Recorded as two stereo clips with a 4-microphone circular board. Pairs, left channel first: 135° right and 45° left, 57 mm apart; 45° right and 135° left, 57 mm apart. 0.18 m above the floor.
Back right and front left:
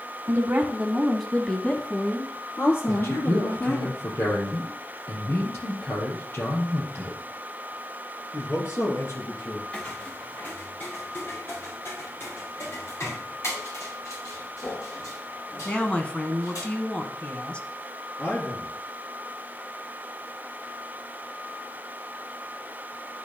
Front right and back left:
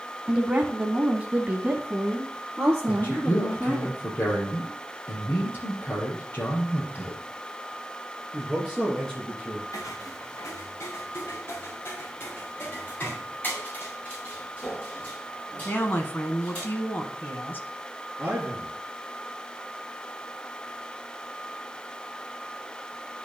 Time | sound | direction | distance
0.3 | a woman speaking | 70° left | 1.4 m
2.9 | a man speaking | 95° right | 4 m
8.3 | a man speaking | 120° right | 3 m
9.7 | footsteps | 65° right | 1.9 m
15.7 | a woman speaking | 80° right | 1.5 m
18.2 | a man speaking | 160° right | 2 m